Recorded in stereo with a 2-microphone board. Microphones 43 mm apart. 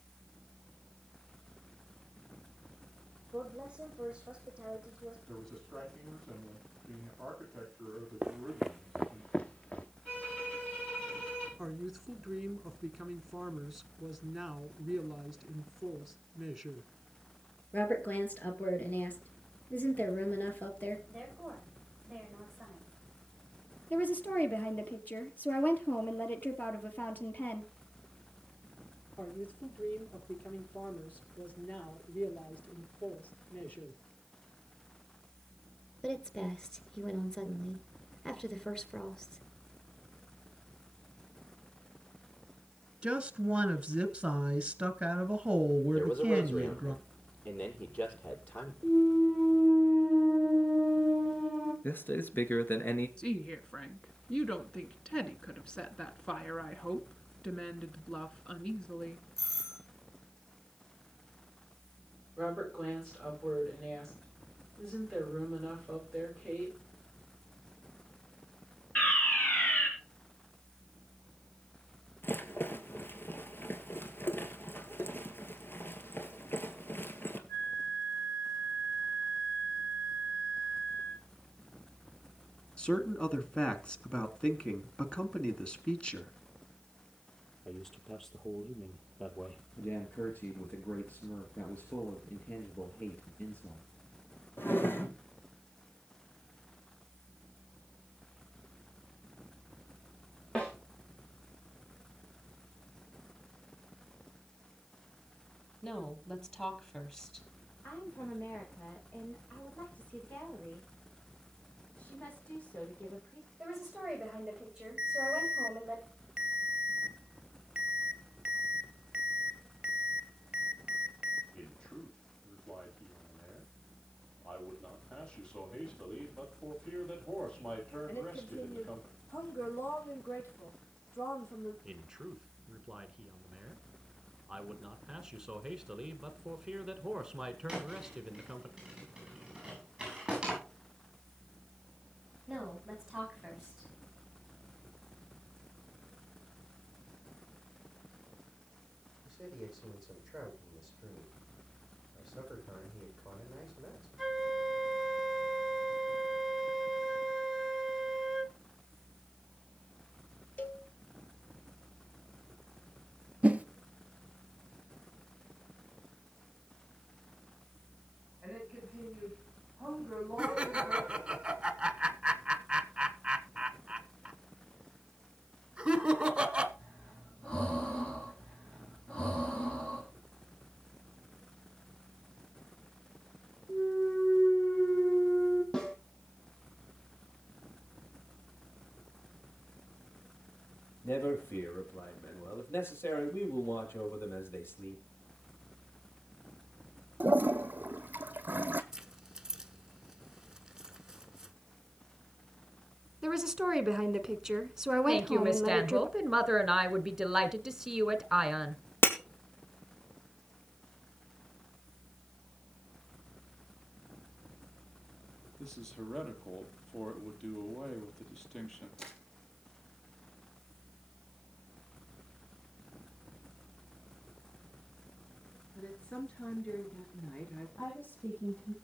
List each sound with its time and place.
3.3 s a woman speaking: 25° right (ahead or behind), 7 m
5.3 s a man speaking: 10° left (ahead or behind), 7 m
8.2 s footsteps: 20° right (ahead or behind), 0.6 m; by 9.9 s 35° left (ahead or behind), 1.3 m
10.1 s a violin: 15° left (ahead or behind), 9.5 m
11.6 s a woman speaking: 5° right (ahead or behind), 1.3 m
17.7 s a woman speaking: 40° left (ahead or behind), 3 m
21.1 s a woman speaking: 5° right (ahead or behind), 9.5 m
23.9 s a woman speaking: 45° left (ahead or behind), 2.5 m
29.2 s a woman speaking: 40° left (ahead or behind), 3.5 m
36.0 s a woman speaking: 15° left (ahead or behind), 1.9 m
43.0 s a woman speaking: 20° right (ahead or behind), 1.2 m
46.0 s a man speaking: 40° left (ahead or behind), 4.5 m
48.8 s a clunk: 5° left (ahead or behind), 1.2 m
51.8 s a man speaking: 50° left (ahead or behind), 1.7 m
53.2 s a woman speaking: 15° left (ahead or behind), 1.3 m
59.4 s a doorbell: 10° right (ahead or behind), 7.5 m
62.4 s a woman speaking: centre (ahead or behind), 10 m
69.0 s a fire alarm: 30° left (ahead or behind), 4.5 m
72.2 s a rattle: 55° left (ahead or behind), 1.9 m
77.5 s a flute: 85° left, 5 m
82.8 s a man speaking: 20° left (ahead or behind), 1.6 m
87.7 s a man speaking: 10° left (ahead or behind), 4 m
89.8 s a man speaking: 35° left (ahead or behind), 3 m
94.6 s a drawer: 55° left (ahead or behind), 1.7 m
100.5 s a snare drum: 15° left (ahead or behind), 8 m
105.8 s a woman speaking: 20° left (ahead or behind), 4 m
107.8 s a woman speaking: 30° left (ahead or behind), 7 m
113.6 s a woman speaking: 10° right (ahead or behind), 8.5 m
115.0 s a ringtone: 25° right (ahead or behind), 2 m
121.5 s a man speaking: 15° left (ahead or behind), 6 m
128.1 s a woman speaking: 70° left (ahead or behind), 4 m
131.8 s a man speaking: 15° right (ahead or behind), 1.4 m
137.7 s a thud: 15° right (ahead or behind), 9.5 m
142.5 s a woman speaking: 15° right (ahead or behind), 8.5 m
149.2 s a man speaking: 5° right (ahead or behind), 6.5 m
154.2 s a flute: 5° left (ahead or behind), 1.0 m
160.6 s a cowbell: 40° left (ahead or behind), 2 m
163.4 s a whoosh: 30° right (ahead or behind), 0.8 m
168.4 s a woman speaking: 15° right (ahead or behind), 9 m
170.4 s laughter: 25° right (ahead or behind), 1.3 m
176.8 s breathing: 15° left (ahead or behind), 6 m
183.7 s a clunk: 30° left (ahead or behind), 1.6 m
185.7 s a snare drum: 20° left (ahead or behind), 2 m
191.0 s a man speaking: 60° left (ahead or behind), 4.5 m
197.2 s a toilet flushing: 50° right (ahead or behind), 0.9 m
198.9 s keys jangling: 15° right (ahead or behind), 0.8 m
203.2 s a woman speaking: 15° right (ahead or behind), 1.1 m
205.1 s a woman speaking: 10° right (ahead or behind), 1.2 m
209.0 s breaking glass: 65° left (ahead or behind), 2 m
215.6 s a man speaking: 10° left (ahead or behind), 3 m
219.0 s crushing: 10° left (ahead or behind), 2.5 m
225.8 s a woman speaking: 30° left (ahead or behind), 2 m
227.8 s a woman speaking: 50° left (ahead or behind), 6 m